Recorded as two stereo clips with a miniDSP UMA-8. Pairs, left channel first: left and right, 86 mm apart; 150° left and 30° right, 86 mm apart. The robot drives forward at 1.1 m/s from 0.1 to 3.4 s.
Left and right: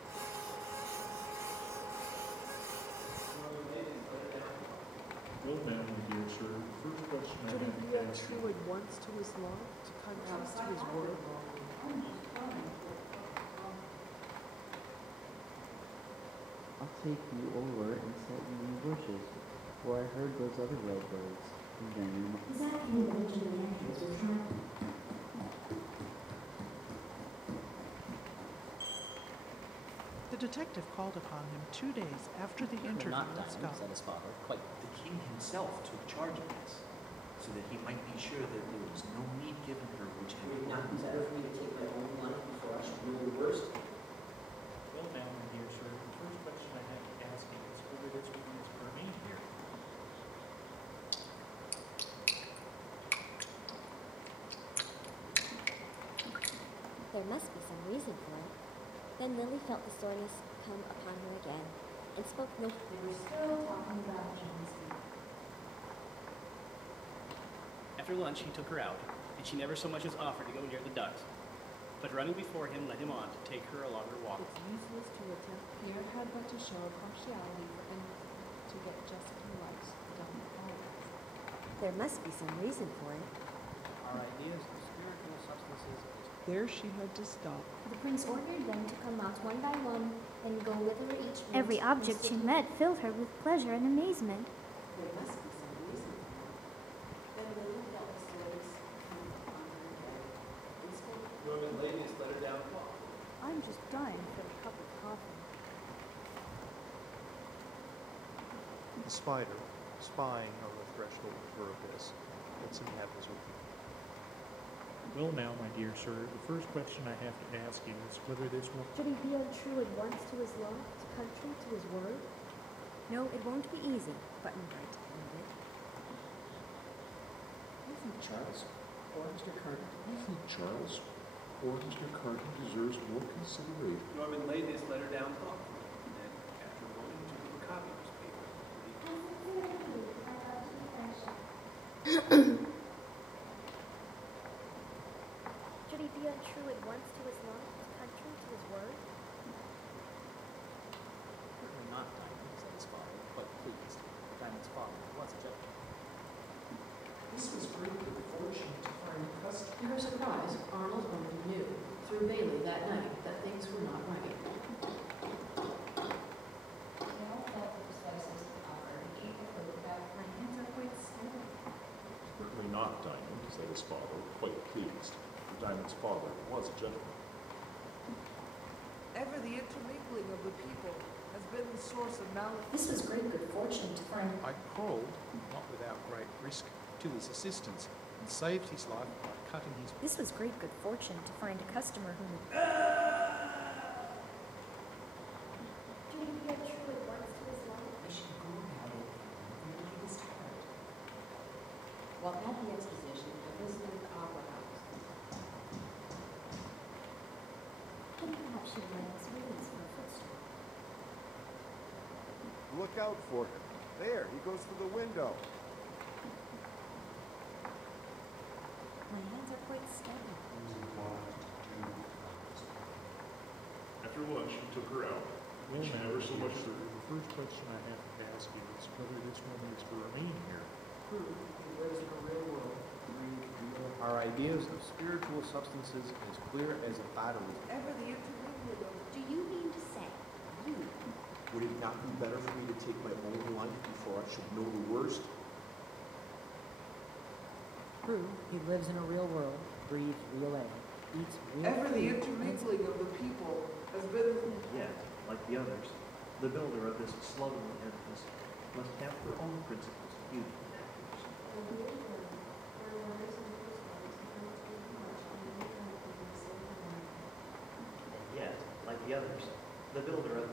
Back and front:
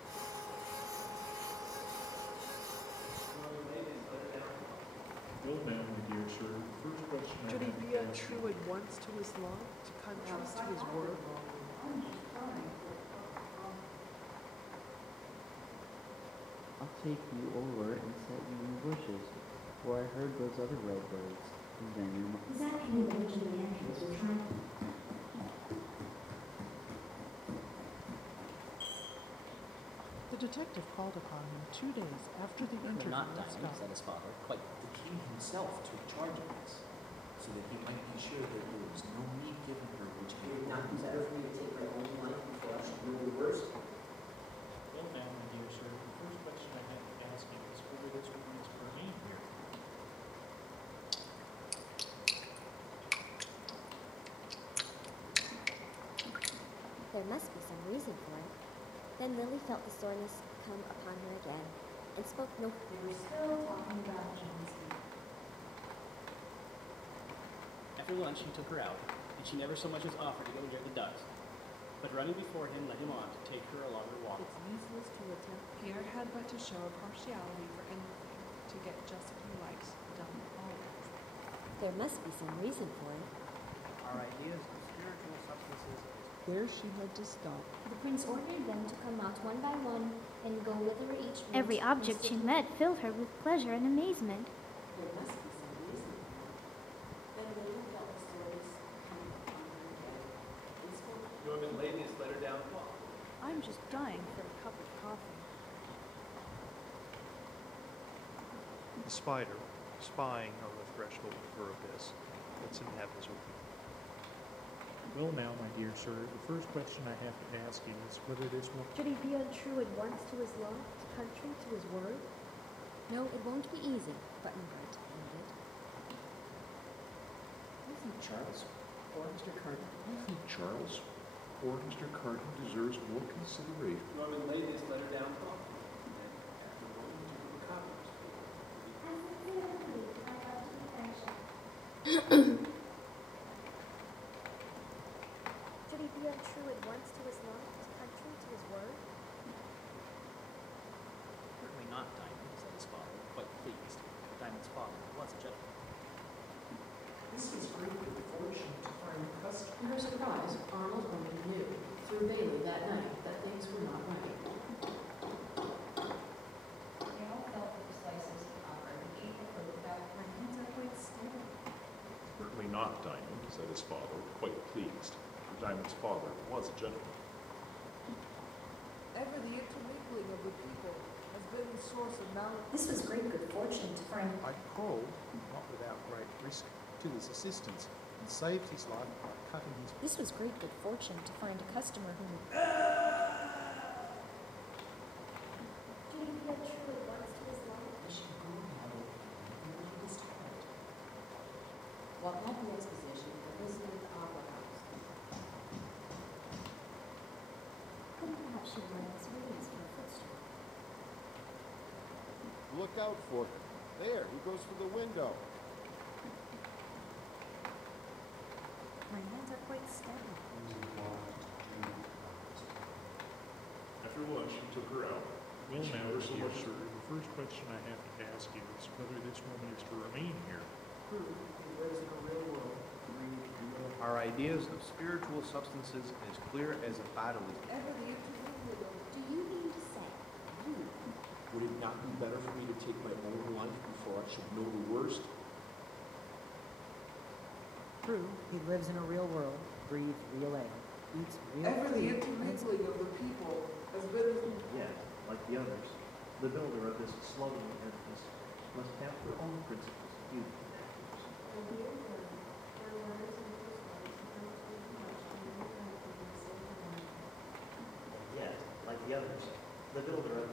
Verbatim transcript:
Old man with the deer, sir. First question I have to ask you. Like once to his law to cut out to his work. I'll take you over and set you in the bushes, where I heard those other red birds. And then you is that kind of engineering entrance you're trying to? The detective called upon him two days after the interview. Not dying, said his father. Quite. The king himself took charge of this, so that he might be sure that there was no need given her which he would not be better for me to take my own life before I should do the worst. Well, now, my dear sir, the first question I have to ask you is whether this woman is for me here. There must be some reason for it. Then Lily felt the soreness come upon her again, and spoke no. They were still talking about Johnston. After lunch, he took her out, and she never so much as offered to go near the ducks, but running before him led him on to take her along her walk. It's useless to attempt. Pierre had but to show partiality for anything to get Jessica likes done always. There must be some reason for it. Our ideas of spiritual substances. There she had to stop. The prince ordered them to come out one by one and go with her each route. Every object she met filled her with pleasure and amazement. There must be some reason for it. Then Lily felt the stories come upon her again and spoke. You have been laying this letter down. I'm just dying for a cup of coffee. The spider, spying on the threshold of her abyss, its inhabitants open. Well now, my dear sir, the first question I have to ask you is whether this will... Should he be untrue at once to his law, to country, to his word? No, it won't be easy, but I'm right to end it. I think Charles, or Mister Carton, I think Charles, or Mister Carton deserves more consideration. Norman laid this letter down thoughtfully, and then, after going to the copy's paper, I sincerely believe I love to be friendship. Should he be untrue at once to his law, his country, to his word? Certainly not, Diamond, said his father, quite pleased. Diamond's father was a gentleman. This was great good fortune to find custom. To her surprise, Arnold woman knew, through Bailey that night, that things were not right. They all felt that the slices offered and ate the food without my hands are quite still. Certainly not, Diamond, said his father, quite pleased. Diamond's father was a gentleman. Ever the intermingling of the people has been the source of knowledge. This was great good fortune to find. I called, not without great risk, to his assistance, and saved his life by cutting his... This was great good fortune to find a customer who... While at the exposition, I visited the opera house. Perhaps she runs readings for a footstool. Look out for him. There, he goes for the window. My hands are quite steady. After lunch, she took her out. Well, now, so much for the first question I have to ask you is whether this woman is to remain here. True, he lives in a real world. Our ideas of spiritual substances as clear as a bottle. Ever the do you mean to say you? Would it not be better for me to take my own life before I should know the worst? True, he lives in a real world, breathes real air, eats real Ever food. Ever the intermingling of the people has been... Yet, like the others, the builder of this slovenly edifice must have her own principles of beauty and accuracy. Yet, like the others, the builder of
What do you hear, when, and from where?
3.3 s a man speaking: 80° right, 9 m
5.4 s a man speaking: 120° left, 2.5 m
7.5 s a woman speaking: 70° left, 1.0 m
10.2 s a woman speaking: 75° right, 4 m
11.8 s a woman speaking: 105° right, 5 m
16.8 s a man speaking: 135° right, 0.9 m
22.5 s a woman speaking: 105° right, 4.5 m
24.5 s running footsteps: 70° right, 4 m; by 28.7 s 100° right, 6 m
28.8 s a chime: 145° right, 4 m
30.3 s a woman speaking: 175° left, 0.5 m
32.8 s a man speaking: 60° right, 1.2 m
34.8 s a man speaking: 15° right, 3 m
40.4 s a man speaking: 85° right, 7.5 m
44.9 s a man speaking: 150° left, 2.5 m
51.1 s a splash: 70° left, 1.2 m
57.1 s a woman speaking: 110° left, 0.6 m
62.9 s a woman speaking: 150° right, 7.5 m
68.0 s a man speaking: straight behind, 1.4 m
74.4 s a woman speaking: 155° right, 1.1 m
75.8 s a woman speaking: 65° left, 1.5 m
81.8 s a woman speaking: 35° right, 0.9 m
84.0 s a man speaking: 100° left, 1.3 m
86.5 s a woman speaking: 15° right, 0.6 m
87.8 s a woman speaking: 50° right, 2 m
91.5 s a woman speaking: 140° right, 0.6 m
95.0 s a woman speaking: 135° left, 4.5 m
101.4 s a man speaking: 105° right, 4.5 m
103.4 s a woman speaking: 70° left, 0.6 m
109.0 s a man speaking: 130° right, 0.6 m
115.1 s a man speaking: 45° right, 0.8 m
119.0 s a woman speaking: 50° left, 0.8 m
123.1 s a woman speaking: 35° right, 0.5 m
127.9 s a man speaking: 110° left, 2 m
130.1 s a man speaking: 80° left, 1.4 m
134.1 s a man speaking: 30° right, 4 m
139.0 s a woman speaking: 90° right, 5.5 m
142.1 s throat clearing: 130° left, 0.6 m
145.9 s a woman speaking: 160° right, 0.8 m
151.6 s a man speaking: 125° right, 1.1 m
157.3 s a woman speaking: 95° right, 8 m
159.8 s a woman speaking: 60° right, 5.5 m
164.4 s a thud: 135° left, 8.5 m
167.2 s a woman speaking: 105° right, 9 m
170.1 s a woman speaking: 165° right, 4 m
172.4 s a man speaking: 110° right, 1.4 m
179.1 s a woman speaking: 175° left, 1.6 m
182.7 s a woman speaking: 90° right, 4.5 m
184.4 s a man speaking: 175° left, 0.8 m
190.0 s a woman speaking: 25° right, 0.8 m
192.5 s a shout: 160° right, 4 m
196.1 s a woman speaking: 160° left, 5.5 m
198.0 s a woman speaking: 30° right, 5 m
202.2 s a woman speaking: 170° right, 3 m
204.9 s knocking: 135° right, 4.5 m
208.2 s a woman speaking: 155° left, 2.5 m
212.7 s a man speaking: 145° left, 0.5 m
219.1 s a woman speaking: 85° right, 1.4 m
220.5 s a man speaking: 50° right, 8 m
224.0 s a man speaking: 160° left, 4 m
225.7 s a man speaking: 125° right, 1.1 m
231.1 s a man speaking: 65° right, 3 m
234.0 s a man speaking: 125° right, 1.3 m
237.7 s a woman speaking: 35° right, 3.5 m
239.1 s a woman speaking: 10° left, 1.3 m
241.5 s a man speaking: 45° right, 1.6 m
248.1 s a man speaking: 75° right, 0.9 m
251.6 s a woman speaking: 170° right, 4 m
254.5 s a man speaking: straight ahead, 1.7 m
261.4 s a woman speaking: 140° right, 6 m
268.1 s a man speaking: 165° right, 4.5 m